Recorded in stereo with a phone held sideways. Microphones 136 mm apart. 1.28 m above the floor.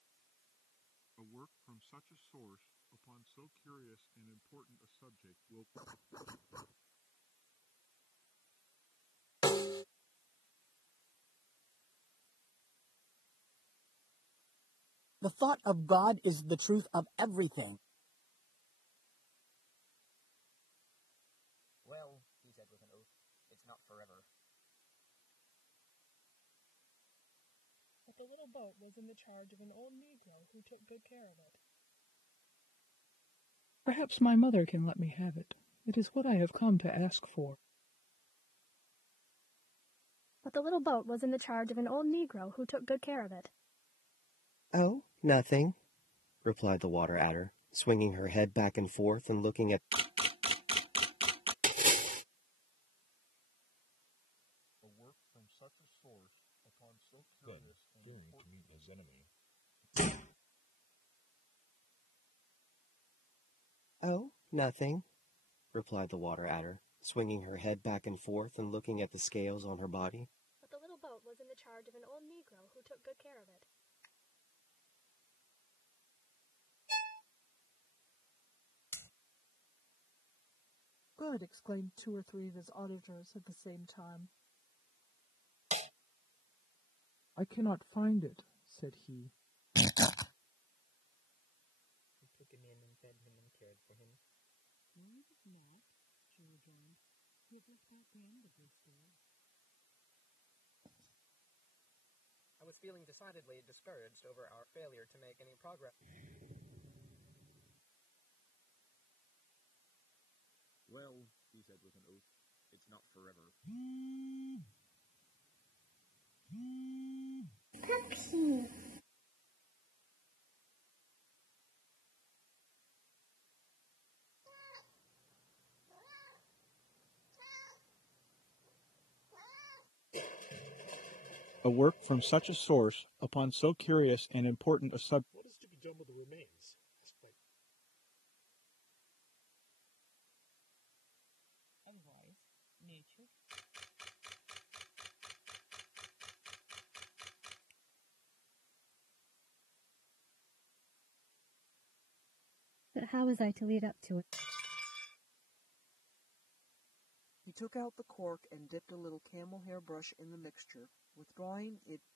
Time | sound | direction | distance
1.2 | a man speaking | 5° left (ahead or behind) | ?
5.8 | a zipper | 25° left (ahead or behind) | ?
9.4 | a snare drum | 30° left (ahead or behind) | ?
15.2 | a man speaking | 30° right (ahead or behind) | ?
21.9 | a man speaking | 25° left (ahead or behind) | ?
28.1 | a woman speaking | 70° left (ahead or behind) | ?
33.9 | a woman speaking | 60° left (ahead or behind) | ?
40.5 | a woman speaking | 15° left (ahead or behind) | ?
44.7 | a man speaking | 65° left (ahead or behind) | ?
49.9 | a camera shutter | 40° right (ahead or behind) | ?
51.6 | a splash | 70° right (ahead or behind) | ?
54.8 | a man speaking | 35° left (ahead or behind) | ?
57.5 | a man speaking | 50° left (ahead or behind) | ?
60.0 | a door slam | 60° left (ahead or behind) | ?
64.0 | a man speaking | 55° left (ahead or behind) | ?
70.6 | a woman speaking | 5° left (ahead or behind) | ?
74.0 | a finger snap | 15° left (ahead or behind) | ?
76.9 | a violin | 75° right (ahead or behind) | ?
78.9 | frying | 15° left (ahead or behind) | ?
81.2 | a woman speaking | 30° left (ahead or behind) | ?
85.7 | a snare drum | 55° right (ahead or behind) | ?
87.4 | a woman speaking | 30° left (ahead or behind) | ?
89.8 | tearing paper | 30° left (ahead or behind) | ?
92.2 | a man speaking | 80° left | ?
95.0 | a woman speaking | 65° left (ahead or behind) | ?
100.8 | writing | 30° right (ahead or behind) | ?
102.6 | a man speaking | 15° left (ahead or behind) | ?
106.0 | a whoosh | 65° right (ahead or behind) | ?
110.9 | a man speaking | 25° left (ahead or behind) | ?
113.6 | a phone buzzing | 60° left (ahead or behind) | ?
117.7 | a child speaking | 70° right (ahead or behind) | ?
124.5 | a cat meowing | 25° right (ahead or behind) | ?
130.1 | crushing | 75° left (ahead or behind) | ?
131.6 | a man speaking | 45° left (ahead or behind) | ?
135.3 | a man speaking | 70° left (ahead or behind) | ?
141.9 | a woman speaking | 55° right (ahead or behind) | ?
143.5 | a camera shutter | 5° left (ahead or behind) | ?
147.7 | a finger snap | 65° right (ahead or behind) | ?
152.9 | a woman speaking | 75° right (ahead or behind) | ?
154.3 | dishes clattering | 5° left (ahead or behind) | ?
157.5 | a woman speaking | 25° left (ahead or behind) | ?